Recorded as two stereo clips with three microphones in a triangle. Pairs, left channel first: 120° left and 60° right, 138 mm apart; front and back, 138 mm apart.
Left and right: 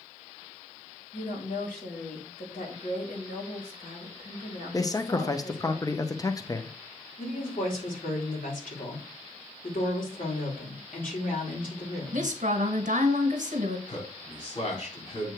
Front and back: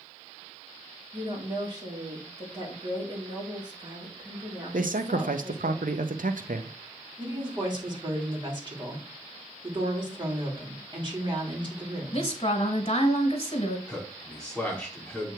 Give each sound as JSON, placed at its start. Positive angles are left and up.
{"t": 1.1, "sound": "a woman speaking", "azimuth_deg": 125, "distance_m": 2.5}
{"t": 4.7, "sound": "a man speaking", "azimuth_deg": -175, "distance_m": 0.7}
{"t": 7.2, "sound": "a woman speaking", "azimuth_deg": 125, "distance_m": 3.0}
{"t": 12.1, "sound": "a woman speaking", "azimuth_deg": -45, "distance_m": 1.2}
{"t": 13.9, "sound": "a man speaking", "azimuth_deg": 85, "distance_m": 4.0}